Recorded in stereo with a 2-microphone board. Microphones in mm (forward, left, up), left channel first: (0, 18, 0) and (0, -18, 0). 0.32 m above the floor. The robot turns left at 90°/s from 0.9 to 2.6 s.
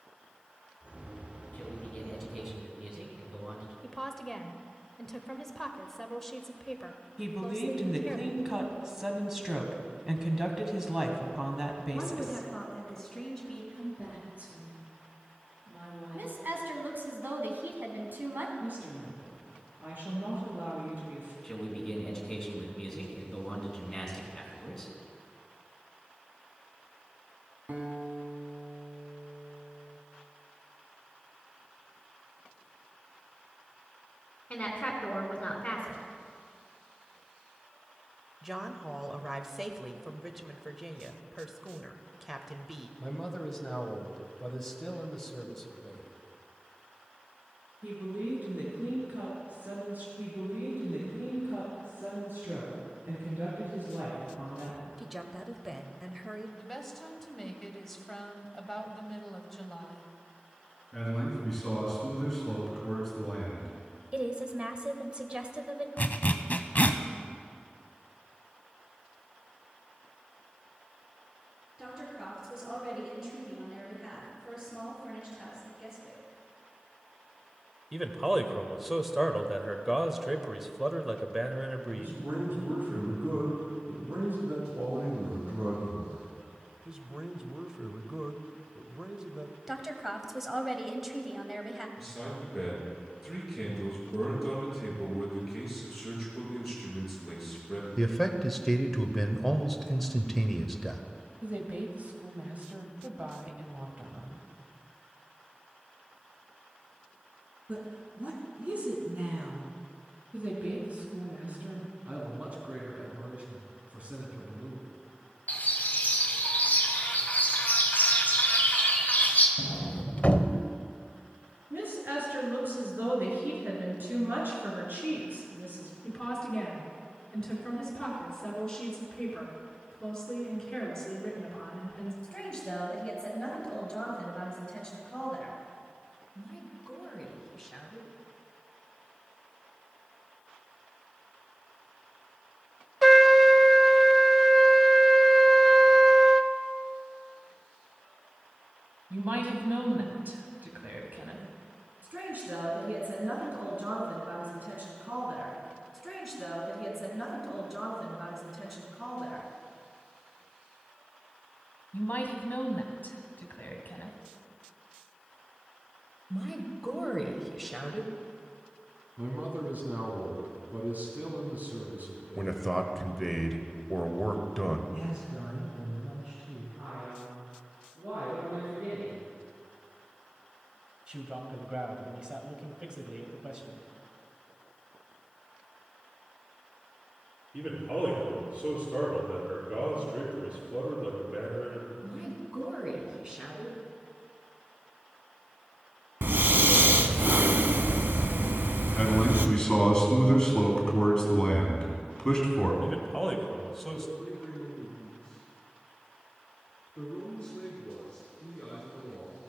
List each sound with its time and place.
1.5 s a man speaking: 70° left, 3.5 m; by 3.7 s 25° right, 3.5 m
3.8 s a woman speaking: 10° left (ahead or behind), 0.9 m
7.2 s a woman speaking: 15° right (ahead or behind), 1.9 m
11.9 s a woman speaking: 15° left (ahead or behind), 3.5 m
13.7 s a woman speaking: 35° right (ahead or behind), 5.5 m
16.1 s a woman speaking: 65° right (ahead or behind), 2 m
18.6 s a woman speaking: 55° right (ahead or behind), 4.5 m
21.4 s a man speaking: 10° left (ahead or behind), 3 m
27.7 s a guitar: 65° right (ahead or behind), 1.5 m
34.5 s a woman speaking: 35° left (ahead or behind), 2.5 m
38.4 s a woman speaking: 10° right (ahead or behind), 1.0 m
43.0 s a man speaking: 10° left (ahead or behind), 1.6 m
47.8 s a woman speaking: 55° right (ahead or behind), 5 m
50.2 s a woman speaking: 75° right (ahead or behind), 4.5 m
55.0 s a woman speaking: 5° right (ahead or behind), 1.0 m
56.6 s a woman speaking: 10° left (ahead or behind), 1.5 m
60.9 s a man speaking: 5° left (ahead or behind), 4 m
64.1 s a woman speaking: 30° right (ahead or behind), 1.1 m
66.0 s a zipper: 50° left (ahead or behind), 0.7 m
71.8 s a woman speaking: 15° right (ahead or behind), 5.5 m
77.9 s a man speaking: 5° right (ahead or behind), 0.9 m
82.0 s a man speaking: 75° right (ahead or behind), 5 m
86.8 s a man speaking: 20° right (ahead or behind), 0.9 m
89.7 s a woman speaking: 5° right (ahead or behind), 1.4 m
92.0 s a man speaking: 5° right (ahead or behind), 5 m
98.0 s a man speaking: 5° left (ahead or behind), 0.9 m
101.4 s a woman speaking: 45° right (ahead or behind), 1.8 m
107.7 s a woman speaking: 40° right (ahead or behind), 3 m
110.3 s a woman speaking: 40° right (ahead or behind), 3.5 m
112.0 s a man speaking: 40° right (ahead or behind), 3.5 m
115.5 s a bird: 50° left (ahead or behind), 1.7 m
119.6 s a sliding door: 40° left (ahead or behind), 0.6 m
121.7 s a woman speaking: 65° right (ahead or behind), 4.5 m
126.0 s a woman speaking: 15° left (ahead or behind), 4.5 m
132.2 s a woman speaking: 25° left (ahead or behind), 4.5 m
136.3 s a woman speaking: 5° left (ahead or behind), 2.5 m
143.0 s a trumpet: centre (ahead or behind), 0.5 m
149.1 s a woman speaking: 55° right (ahead or behind), 2 m
152.0 s a woman speaking: 55° right (ahead or behind), 3 m
155.9 s a woman speaking: 5° right (ahead or behind), 4 m
161.9 s a woman speaking: 60° left (ahead or behind), 1.7 m
166.3 s a woman speaking: centre (ahead or behind), 1.7 m
169.2 s a man speaking: 50° right (ahead or behind), 2.5 m
172.3 s a man speaking: 5° left (ahead or behind), 1.1 m
174.9 s a man speaking: 20° right (ahead or behind), 3 m
176.8 s a man speaking: 75° right (ahead or behind), 6 m
181.1 s a man speaking: 25° right (ahead or behind), 1.9 m
187.5 s a man speaking: 35° right (ahead or behind), 5 m
192.0 s a woman speaking: 20° right (ahead or behind), 3.5 m
196.2 s breathing: 80° right, 0.7 m
198.9 s a man speaking: 20° left (ahead or behind), 3 m
202.8 s a man speaking: 5° left (ahead or behind), 1.8 m
204.2 s a man speaking: 25° left (ahead or behind), 3 m